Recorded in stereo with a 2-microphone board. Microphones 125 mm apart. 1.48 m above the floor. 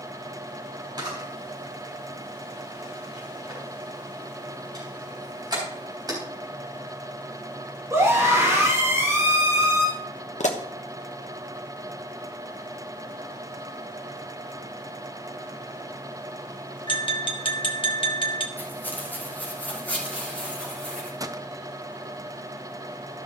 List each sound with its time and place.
1.0 s a camera shutter: 35° right (ahead or behind), 3.5 m
7.9 s a scream: 20° right (ahead or behind), 3 m
10.4 s a pop: 70° left (ahead or behind), 1.2 m
16.9 s tapping: 45° left (ahead or behind), 1.2 m
18.6 s footsteps: 15° left (ahead or behind), 2.5 m; by 21.1 s 10° left (ahead or behind), 4 m
21.2 s a gunshot: 30° right (ahead or behind), 0.5 m